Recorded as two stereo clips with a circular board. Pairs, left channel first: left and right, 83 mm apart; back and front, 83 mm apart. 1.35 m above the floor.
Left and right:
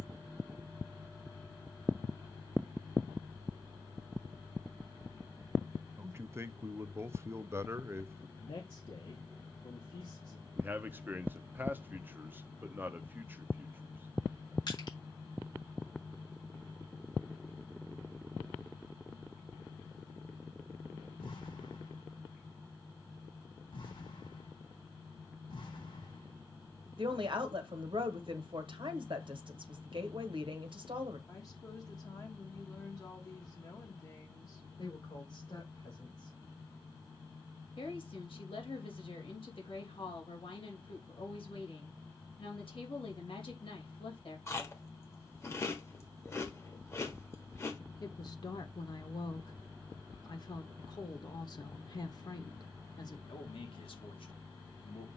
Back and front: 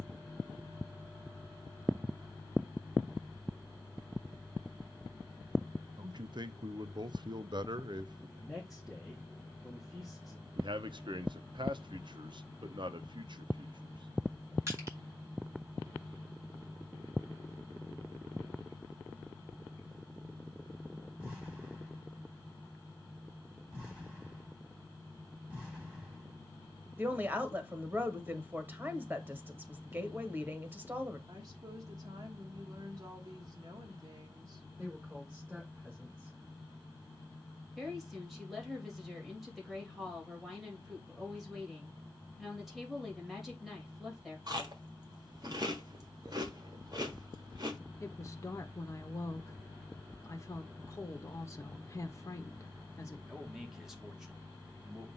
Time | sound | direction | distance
6.0 | a man speaking | 30° right | 0.6 m
8.4 | a man speaking | 90° left | 1.2 m
10.6 | a man speaking | 20° right | 0.7 m
14.7 | crushing | 60° left | 2.5 m
21.2 | an explosion | 80° left | 5.5 m
27.0 | a woman speaking | 70° right | 1.3 m
31.3 | a woman speaking | 45° left | 1.2 m
34.8 | a woman speaking | 75° left | 4.5 m
37.8 | a woman speaking | 90° left | 2.5 m
44.5 | chewing | 35° left | 1.4 m
48.0 | a woman speaking | 125° left | 1.0 m
53.3 | a man speaking | 85° left | 1.6 m